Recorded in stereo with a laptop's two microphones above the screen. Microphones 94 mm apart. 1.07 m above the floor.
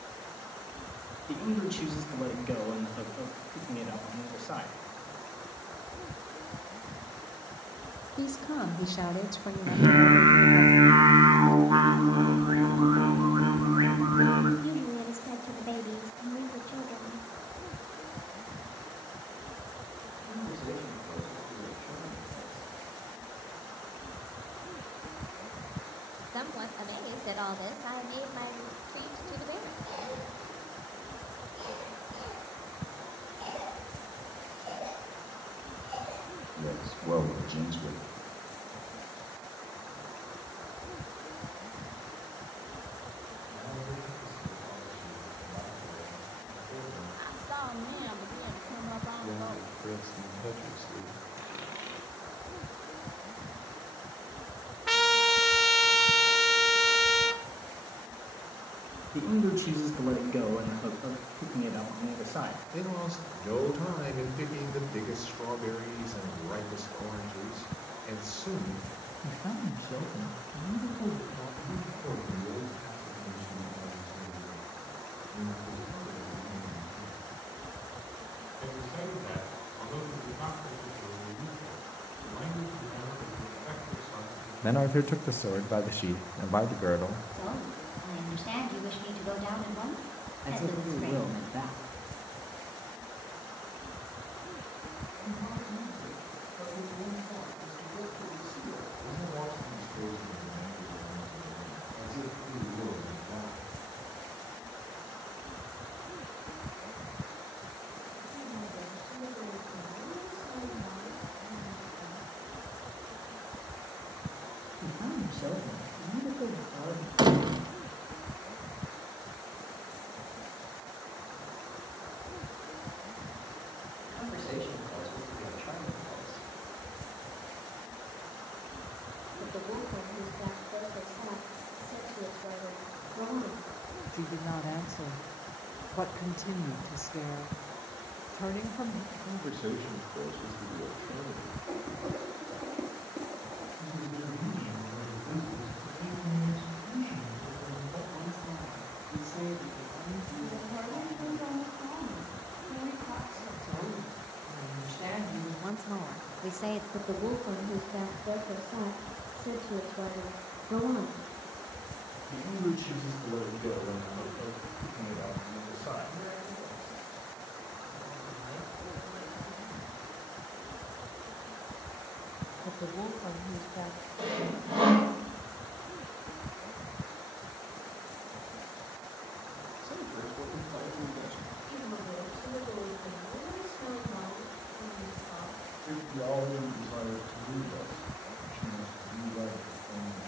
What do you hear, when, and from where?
1.3 s a man speaking: 5° left (ahead or behind), 2 m
8.2 s a woman speaking: 45° left (ahead or behind), 0.8 m
9.7 s singing: 60° right (ahead or behind), 1.0 m
14.6 s a woman speaking: 30° left (ahead or behind), 1.3 m
20.2 s a man speaking: 75° right (ahead or behind), 2.5 m
26.3 s a woman speaking: 45° right (ahead or behind), 0.9 m
29.9 s a cough: 80° right, 4.5 m
36.6 s a man speaking: 60° right (ahead or behind), 1.9 m
43.5 s a man speaking: 80° right, 5 m
47.2 s a woman speaking: 45° right (ahead or behind), 0.8 m
49.2 s a man speaking: 15° left (ahead or behind), 0.9 m
51.4 s a dropped coin: 30° right (ahead or behind), 1.9 m
54.9 s a trumpet: centre (ahead or behind), 0.8 m
59.1 s a man speaking: 30° right (ahead or behind), 0.7 m
62.7 s a man speaking: 5° right (ahead or behind), 1.1 m
69.2 s a man speaking: 30° left (ahead or behind), 1.0 m
71.6 s a man speaking: 15° right (ahead or behind), 4 m
78.6 s a man speaking: 10° left (ahead or behind), 6.5 m
84.6 s a man speaking: 25° left (ahead or behind), 0.6 m
87.3 s a woman speaking: 15° left (ahead or behind), 3 m
90.5 s a man speaking: 25° right (ahead or behind), 0.7 m
95.2 s a woman speaking: 5° left (ahead or behind), 5.5 m
99.0 s a man speaking: 80° right, 3.5 m
102.0 s a man speaking: 70° right (ahead or behind), 2.5 m
108.2 s a woman speaking: 65° right (ahead or behind), 3.5 m
114.8 s a man speaking: 45° right (ahead or behind), 1.8 m
117.2 s a door slam: 50° right (ahead or behind), 0.6 m
124.1 s a man speaking: 10° left (ahead or behind), 6.5 m
129.4 s a woman speaking: 85° right, 2 m
134.1 s a woman speaking: 30° left (ahead or behind), 0.6 m
139.1 s a man speaking: 65° right (ahead or behind), 1.3 m
141.7 s writing: 40° right (ahead or behind), 1.3 m
143.8 s a man speaking: 65° right (ahead or behind), 4 m
148.1 s a woman speaking: 40° right (ahead or behind), 1.8 m
150.4 s a woman speaking: 25° right (ahead or behind), 2 m
153.6 s a woman speaking: 45° right (ahead or behind), 2.5 m
155.6 s a woman speaking: 5° right (ahead or behind), 0.8 m
156.9 s a woman speaking: 70° right (ahead or behind), 1.2 m
162.3 s a man speaking: 25° left (ahead or behind), 5 m
166.1 s a man speaking: 75° right (ahead or behind), 4.5 m
172.7 s a woman speaking: 55° left (ahead or behind), 0.8 m
174.2 s sawing: 80° right, 4 m
179.8 s a man speaking: 80° right, 1.6 m
181.5 s a woman speaking: 25° left (ahead or behind), 6 m
185.8 s a man speaking: 5° left (ahead or behind), 4.5 m